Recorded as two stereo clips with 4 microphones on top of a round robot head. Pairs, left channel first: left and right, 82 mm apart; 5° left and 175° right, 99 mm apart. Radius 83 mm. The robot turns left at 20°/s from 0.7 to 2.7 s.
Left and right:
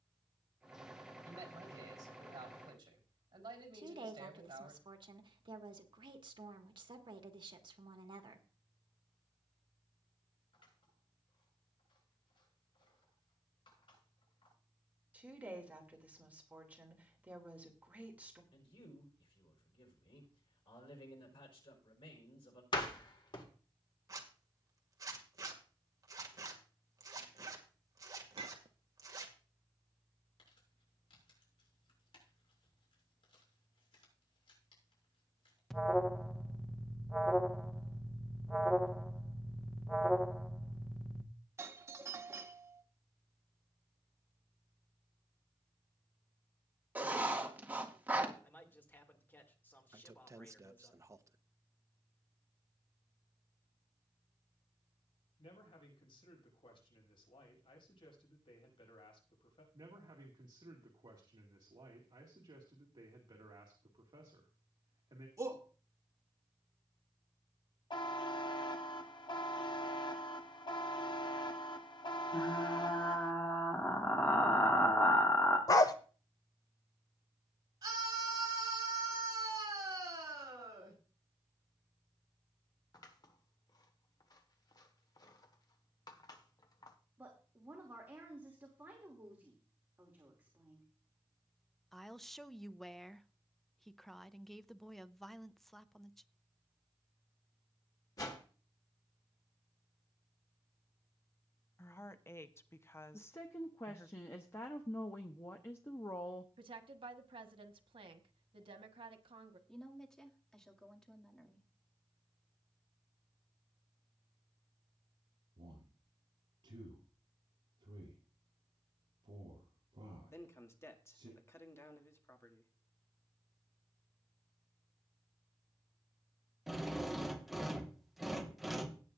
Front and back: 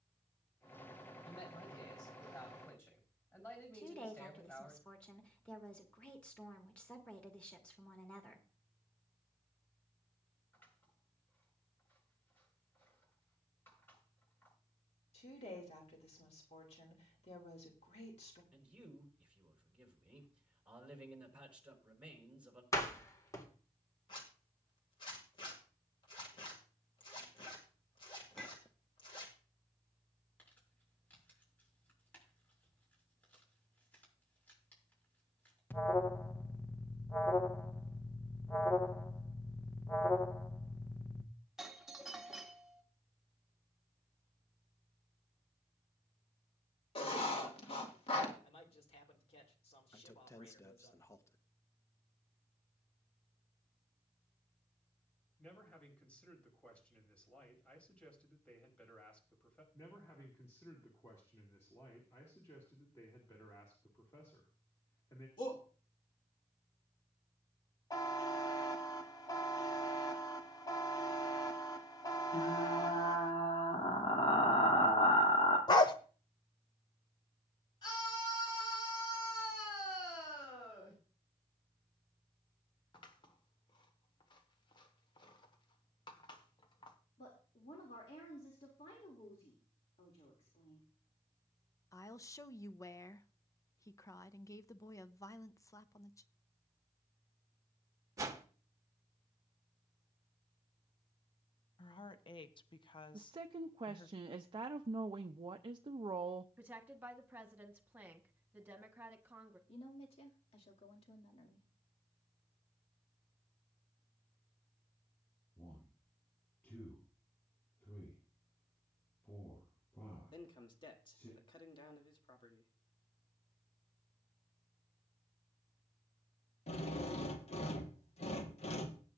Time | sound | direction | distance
1.2 | a man speaking | 35° right | 4 m
3.7 | a woman speaking | 75° right | 1.7 m
10.5 | scissors | 75° left | 8.5 m
15.1 | a woman speaking | 20° right | 2.5 m
18.5 | a man speaking | 110° left | 4.5 m
22.7 | a door slam | 65° left | 2 m
24.1 | a zipper | 45° right | 2 m
28.4 | a clink | 80° right | 0.6 m
30.4 | crumpling | 80° left | 5.5 m
35.7 | an alarm | 15° left | 0.8 m
41.6 | a doorbell | 90° right | 1.2 m
47.0 | writing | 20° right | 2.0 m
48.4 | a man speaking | 25° left | 2.5 m
49.9 | a man speaking | 50° right | 0.9 m
55.4 | a man speaking | 85° left | 5.5 m
59.7 | a man speaking | 55° right | 2 m
65.4 | a shout | 40° right | 2.5 m
67.9 | a buzzer | 60° left | 1.1 m
72.3 | frying | 30° left | 2.5 m
75.7 | a dog barking | 50° left | 1.0 m
77.8 | a scream | 45° right | 9.5 m
82.9 | scissors | 50° left | 1.5 m
87.2 | a woman speaking | 25° right | 2.5 m
91.9 | a woman speaking | 5° left | 0.7 m
98.2 | a whoosh | 130° left | 1.4 m
101.8 | a woman speaking | 35° left | 0.9 m
103.1 | a woman speaking | 150° left | 0.6 m
106.6 | a woman speaking | 100° right | 1.3 m
109.7 | a woman speaking | 10° left | 2 m
115.6 | a man speaking | 65° right | 8.5 m
120.3 | a man speaking | 35° left | 1.9 m
126.7 | a drill | 5° right | 1.5 m